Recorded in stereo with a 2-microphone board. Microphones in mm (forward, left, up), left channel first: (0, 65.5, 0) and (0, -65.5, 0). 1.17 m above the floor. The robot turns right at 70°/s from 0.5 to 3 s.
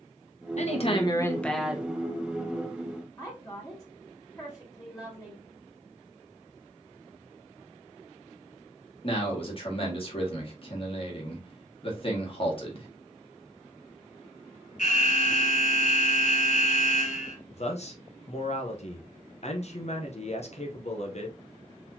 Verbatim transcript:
Anytime you're in bad. I've got it. Perfectly lovely. Now it was a tremendous rhythmic cannonading. The thing halted. Thus, morality, and humanity as capable of it,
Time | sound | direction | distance
0.6 | a woman speaking | 110° left | 1.0 m
3.2 | a woman speaking | 25° left (ahead or behind) | 2.0 m
9.0 | a man speaking | 45° left (ahead or behind) | 1.7 m
14.8 | an alarm | 65° left (ahead or behind) | 1.8 m
17.5 | a man speaking | 55° left (ahead or behind) | 0.8 m